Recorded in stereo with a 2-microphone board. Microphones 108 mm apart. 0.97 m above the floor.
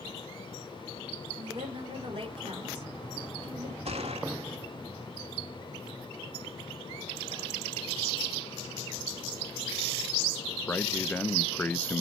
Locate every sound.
1.4 s a woman speaking: 50° right (ahead or behind), 4 m
3.9 s a gunshot: 70° right (ahead or behind), 1.5 m
10.7 s a man speaking: 15° left (ahead or behind), 0.7 m